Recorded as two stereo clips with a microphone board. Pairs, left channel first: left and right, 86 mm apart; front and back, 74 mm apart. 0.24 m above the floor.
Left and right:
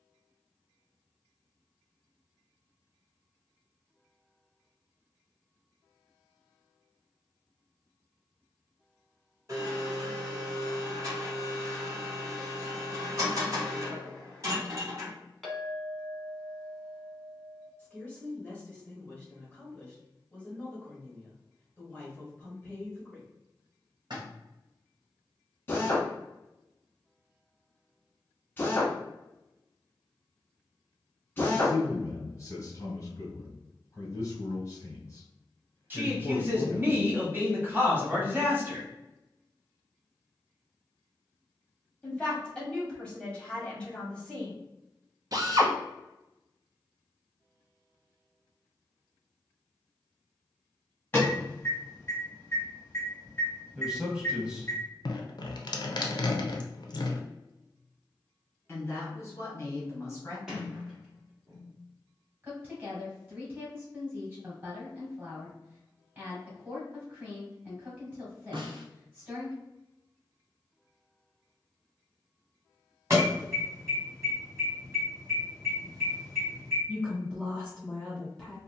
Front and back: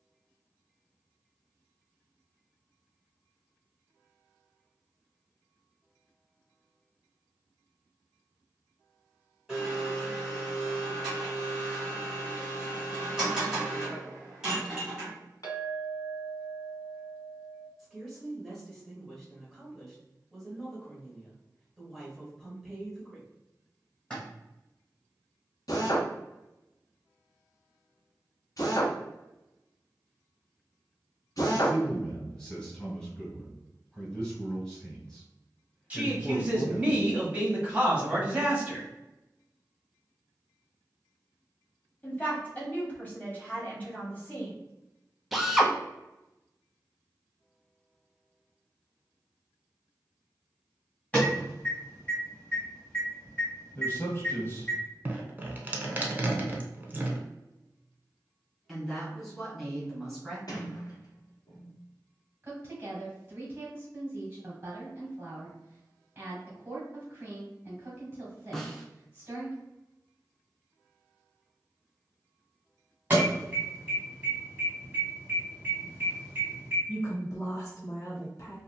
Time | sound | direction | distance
9.5 | a blender | 100° right | 1.6 m
15.4 | a clink | 5° left | 1.5 m
17.8 | a woman speaking | 75° left | 1.4 m
24.1 | a splash | 75° right | 1.7 m
25.7 | a drill | 25° left | 0.9 m
31.6 | a man speaking | 70° left | 1.7 m
35.9 | a man speaking | 125° right | 1.1 m
42.0 | a woman speaking | 30° left | 1.3 m
45.3 | a drill | 95° right | 0.6 m
51.1 | an alarm | 50° left | 2.0 m
53.8 | a man speaking | 15° right | 1.1 m
55.0 | dripping | 115° left | 0.6 m
58.7 | a woman speaking | 85° left | 1.8 m
60.5 | a sliding door | 5° right | 1.3 m
62.4 | a woman speaking | 140° right | 1.6 m
68.5 | a snare drum | 85° right | 0.7 m
73.1 | an alarm | 125° right | 1.7 m
76.9 | a woman speaking | 15° left | 1.8 m